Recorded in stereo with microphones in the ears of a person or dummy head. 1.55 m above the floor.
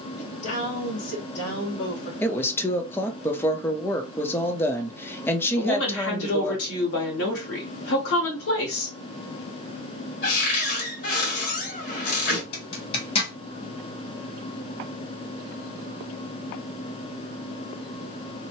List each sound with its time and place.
0.2 s a woman speaking: 50° left (ahead or behind), 1.2 m; by 2.1 s 75° left (ahead or behind), 1.4 m
2.2 s a woman speaking: 10° left (ahead or behind), 0.6 m
5.6 s a woman speaking: 80° left, 1.3 m
10.2 s a cupboard door: 55° left (ahead or behind), 1.3 m
12.5 s a zipper: 30° left (ahead or behind), 1.0 m